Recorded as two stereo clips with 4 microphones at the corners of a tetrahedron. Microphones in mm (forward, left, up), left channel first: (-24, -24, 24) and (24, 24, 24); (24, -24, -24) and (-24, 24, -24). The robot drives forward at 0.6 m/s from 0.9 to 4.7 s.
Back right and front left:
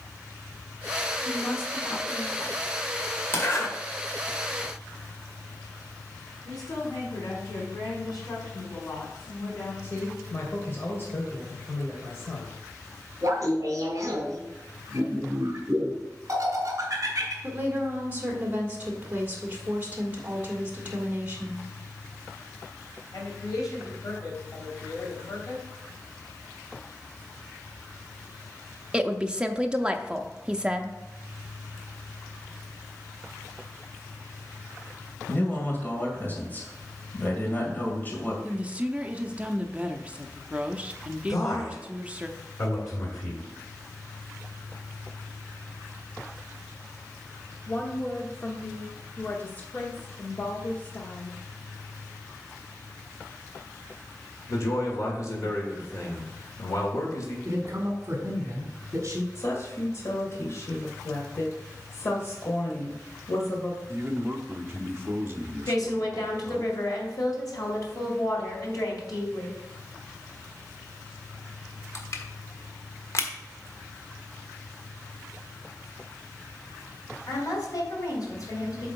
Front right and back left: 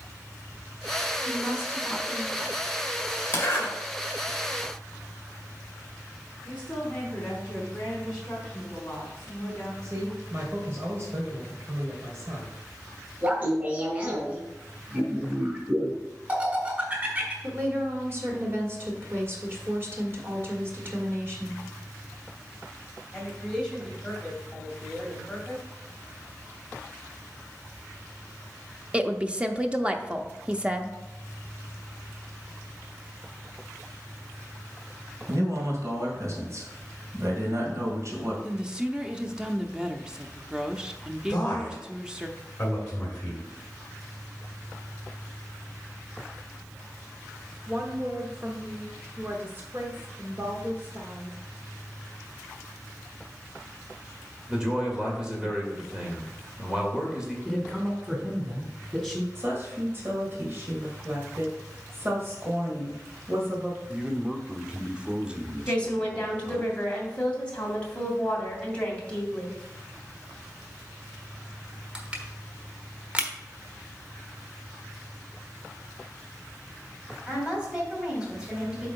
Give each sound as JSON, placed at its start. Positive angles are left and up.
{"t": 1.2, "sound": "a woman speaking", "azimuth_deg": -70, "distance_m": 1.1}
{"t": 3.3, "sound": "a zipper", "azimuth_deg": -90, "distance_m": 2.0}
{"t": 6.5, "sound": "a woman speaking", "azimuth_deg": -115, "distance_m": 4.0}
{"t": 9.8, "sound": "a man speaking", "azimuth_deg": 175, "distance_m": 2.0}
{"t": 13.2, "sound": "laughter", "azimuth_deg": 75, "distance_m": 2.5}
{"t": 17.4, "sound": "a woman speaking", "azimuth_deg": 100, "distance_m": 1.9}
{"t": 23.1, "sound": "a man speaking", "azimuth_deg": -120, "distance_m": 3.0}
{"t": 28.9, "sound": "a woman speaking", "azimuth_deg": 95, "distance_m": 0.6}
{"t": 35.3, "sound": "a man speaking", "azimuth_deg": 165, "distance_m": 2.0}
{"t": 38.4, "sound": "a woman speaking", "azimuth_deg": 80, "distance_m": 0.7}
{"t": 41.3, "sound": "a man speaking", "azimuth_deg": -115, "distance_m": 2.5}
{"t": 47.7, "sound": "a woman speaking", "azimuth_deg": 170, "distance_m": 0.9}
{"t": 54.5, "sound": "a man speaking", "azimuth_deg": -150, "distance_m": 2.0}
{"t": 57.5, "sound": "a man speaking", "azimuth_deg": 55, "distance_m": 1.6}
{"t": 59.4, "sound": "a woman speaking", "azimuth_deg": -175, "distance_m": 1.8}
{"t": 63.9, "sound": "a man speaking", "azimuth_deg": 70, "distance_m": 0.9}
{"t": 65.7, "sound": "a woman speaking", "azimuth_deg": -115, "distance_m": 2.5}
{"t": 72.0, "sound": "crushing", "azimuth_deg": -160, "distance_m": 1.3}
{"t": 77.3, "sound": "a woman speaking", "azimuth_deg": -150, "distance_m": 3.5}